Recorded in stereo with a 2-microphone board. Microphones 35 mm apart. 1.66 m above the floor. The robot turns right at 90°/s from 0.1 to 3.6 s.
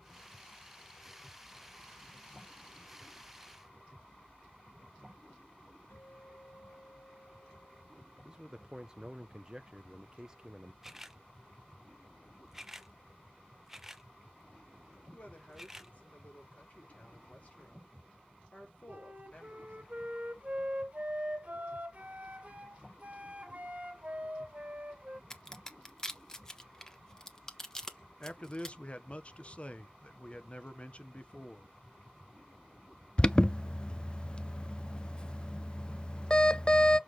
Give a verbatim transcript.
These were the points known and conjectured when the case came in. Two other houses in the little country town of Westerham are full of memories. After this, we had much to say that we had never mentioned before.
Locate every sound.
5.9 s a guitar: 75° left (ahead or behind), 3.5 m
8.2 s a man speaking: 20° right (ahead or behind), 0.7 m
10.8 s a camera shutter: 10° right (ahead or behind), 0.9 m
15.1 s a woman speaking: 40° left (ahead or behind), 5 m
18.9 s a flute: 40° right (ahead or behind), 2 m
25.3 s a crack: 20° left (ahead or behind), 1.3 m
28.2 s a man speaking: 40° left (ahead or behind), 1.2 m
33.2 s an alarm: 30° left (ahead or behind), 0.5 m